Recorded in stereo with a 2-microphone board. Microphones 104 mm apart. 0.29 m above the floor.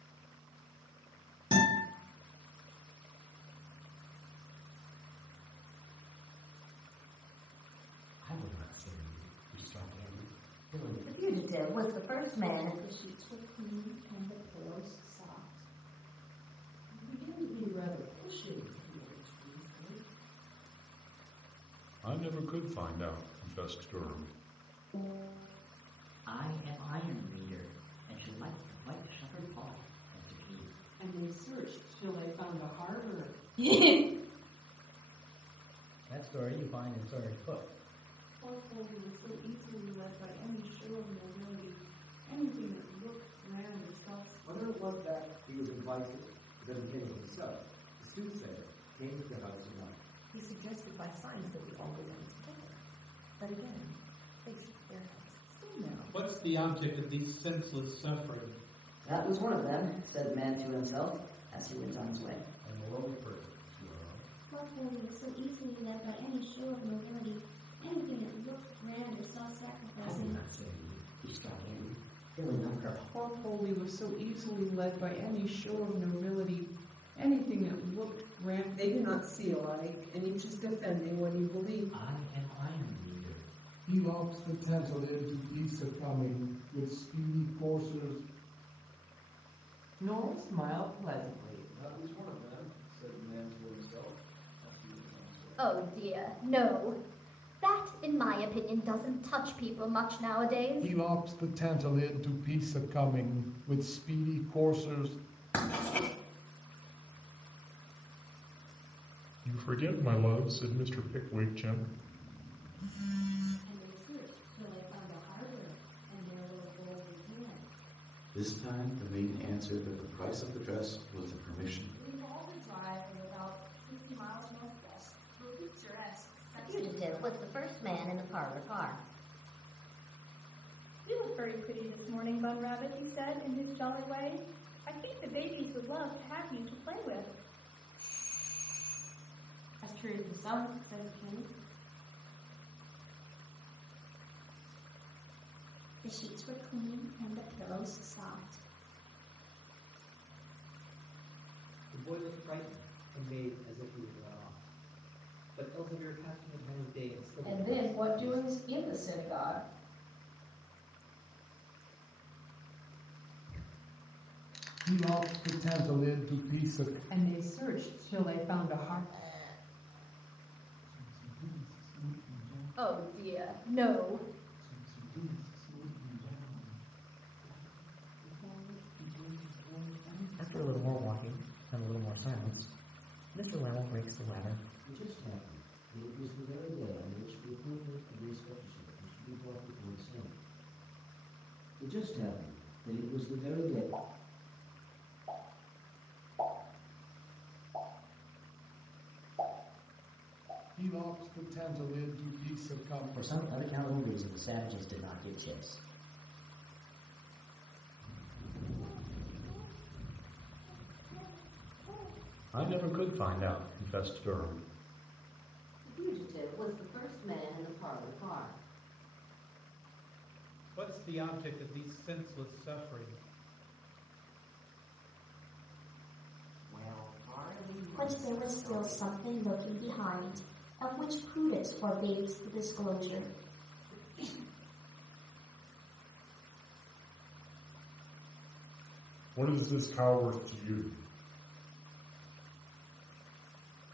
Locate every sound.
1.5 s a guitar: 50° right (ahead or behind), 4.5 m
8.2 s a woman speaking: 15° right (ahead or behind), 1.4 m
11.1 s a woman speaking: 25° left (ahead or behind), 1.4 m
12.8 s a woman speaking: 45° right (ahead or behind), 1.7 m
16.9 s a woman speaking: 60° left (ahead or behind), 2.5 m
22.0 s a man speaking: 5° right (ahead or behind), 0.9 m
24.9 s a piano: 75° left (ahead or behind), 1.0 m
26.3 s a man speaking: 15° right (ahead or behind), 2.5 m
31.0 s a woman speaking: 45° left (ahead or behind), 3.5 m
33.6 s a giggle: 55° right (ahead or behind), 0.9 m
36.1 s a man speaking: 15° left (ahead or behind), 0.9 m
38.4 s a woman speaking: 20° right (ahead or behind), 4 m
44.4 s a man speaking: 40° right (ahead or behind), 3.5 m
50.3 s a woman speaking: 30° right (ahead or behind), 1.0 m
56.1 s a man speaking: 55° left (ahead or behind), 1.9 m
59.0 s a man speaking: 20° right (ahead or behind), 4.5 m
62.6 s a man speaking: 65° right (ahead or behind), 3.5 m
64.5 s a woman speaking: 60° left (ahead or behind), 3.5 m
70.0 s a woman speaking: 5° left (ahead or behind), 3.5 m
73.1 s a woman speaking: centre (ahead or behind), 1.3 m
78.7 s a woman speaking: 30° right (ahead or behind), 4 m
81.9 s a man speaking: 50° right (ahead or behind), 4.5 m
83.9 s a man speaking: 60° left (ahead or behind), 4 m
90.0 s a woman speaking: 20° right (ahead or behind), 1.7 m
91.7 s a man speaking: 50° right (ahead or behind), 4.5 m
95.6 s a woman speaking: 15° right (ahead or behind), 1.0 m
100.8 s a man speaking: 5° right (ahead or behind), 0.9 m
105.5 s writing: 20° left (ahead or behind), 2 m
109.5 s a man speaking: 10° right (ahead or behind), 1.0 m
112.0 s a phone buzzing: 65° left (ahead or behind), 3 m
113.7 s a woman speaking: 50° left (ahead or behind), 3.5 m
118.3 s a man speaking: 10° left (ahead or behind), 4.5 m
121.9 s a woman speaking: 35° right (ahead or behind), 3 m
126.6 s a woman speaking: 10° right (ahead or behind), 1.5 m
131.1 s a woman speaking: 20° left (ahead or behind), 1.4 m
138.0 s a doorbell: 60° right (ahead or behind), 3 m
139.8 s a woman speaking: 10° left (ahead or behind), 2 m
146.0 s a woman speaking: 5° right (ahead or behind), 3 m
151.9 s a man speaking: 45° right (ahead or behind), 4.5 m
157.4 s a woman speaking: 40° right (ahead or behind), 3 m
163.5 s ticking: 5° left (ahead or behind), 1.0 m
164.9 s a man speaking: 25° left (ahead or behind), 1.2 m
167.1 s a woman speaking: 30° left (ahead or behind), 1.8 m
169.1 s a squeak: 55° right (ahead or behind), 0.9 m
170.9 s a woman speaking: 40° right (ahead or behind), 3.5 m
172.8 s a woman speaking: 20° right (ahead or behind), 1.0 m
174.6 s a woman speaking: 30° left (ahead or behind), 4.5 m
180.4 s a man speaking: 20° left (ahead or behind), 0.9 m
184.8 s a man speaking: 55° left (ahead or behind), 4 m
191.8 s a man speaking: 10° right (ahead or behind), 4 m
193.9 s a pop: 55° right (ahead or behind), 4 m
200.8 s a man speaking: 5° left (ahead or behind), 1.6 m
203.2 s a man speaking: 50° right (ahead or behind), 1.7 m
208.0 s a bird: 5° left (ahead or behind), 4 m
212.5 s a man speaking: 15° right (ahead or behind), 1.1 m
215.8 s a woman speaking: 45° left (ahead or behind), 4 m
220.8 s a man speaking: 20° left (ahead or behind), 1.0 m
226.6 s a man speaking: 35° right (ahead or behind), 2.5 m
228.0 s a woman speaking: 40° left (ahead or behind), 2 m
233.9 s a sneeze: 65° right (ahead or behind), 4 m
239.4 s a man speaking: 30° left (ahead or behind), 1.1 m